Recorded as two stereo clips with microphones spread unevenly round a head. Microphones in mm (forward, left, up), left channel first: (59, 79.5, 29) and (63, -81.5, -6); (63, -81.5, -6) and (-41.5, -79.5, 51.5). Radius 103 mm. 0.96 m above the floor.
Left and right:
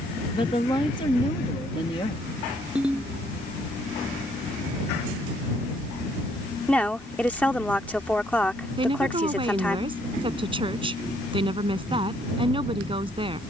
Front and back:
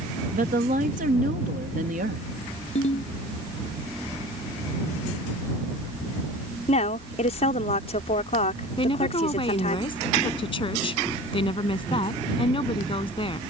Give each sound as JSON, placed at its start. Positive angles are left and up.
{"t": 0.3, "sound": "a woman speaking", "azimuth_deg": 160}
{"t": 2.8, "sound": "a ringtone", "azimuth_deg": -5}
{"t": 6.7, "sound": "a woman speaking", "azimuth_deg": 10}
{"t": 8.8, "sound": "a woman speaking", "azimuth_deg": -35}